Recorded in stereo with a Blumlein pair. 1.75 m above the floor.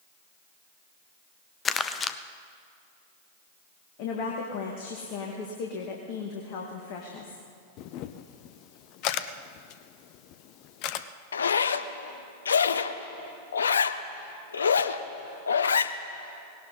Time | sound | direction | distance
1.6 | crumpling | 20° left | 0.8 m
4.0 | a woman speaking | 45° left | 2 m
7.8 | a camera shutter | 40° left | 0.7 m
11.3 | a zipper | 70° left | 0.6 m